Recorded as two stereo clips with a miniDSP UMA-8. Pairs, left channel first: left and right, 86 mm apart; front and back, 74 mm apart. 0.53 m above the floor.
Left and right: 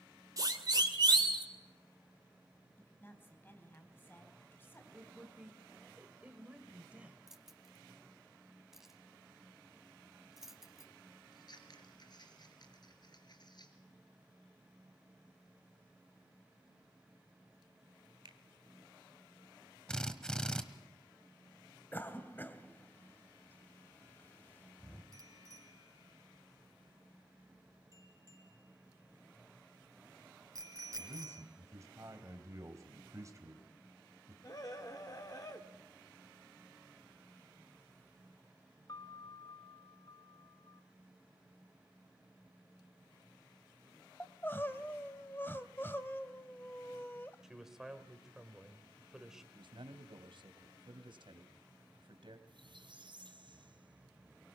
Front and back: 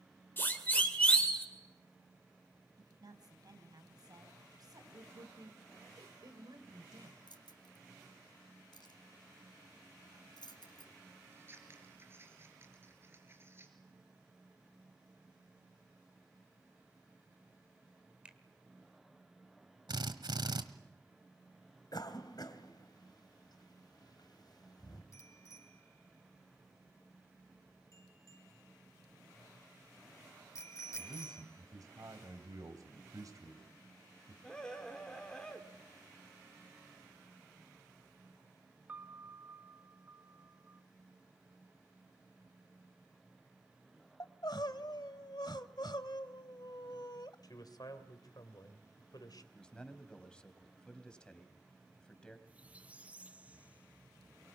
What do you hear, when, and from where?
0.4 s a siren: 55° right, 3 m; by 1.4 s 75° right, 3 m
2.8 s a woman speaking: 155° left, 4.5 m
4.9 s a woman speaking: 165° right, 2 m
7.3 s keys jangling: 5° right, 2.5 m
11.3 s scissors: 125° left, 3 m
18.2 s a finger snap: 105° right, 1.7 m
19.9 s a drill: 170° left, 1.5 m
21.9 s a cough: 25° left, 2.5 m
25.1 s a bicycle bell: 45° right, 5 m
31.0 s a man speaking: 145° right, 2.5 m
34.4 s a scream: 75° left, 1.5 m
38.9 s a piano: 120° left, 0.9 m
44.2 s crying: 25° left, 0.8 m
47.4 s a man speaking: 5° right, 2.5 m
49.5 s a man speaking: 75° right, 3 m
52.5 s a squeak: 110° right, 1.3 m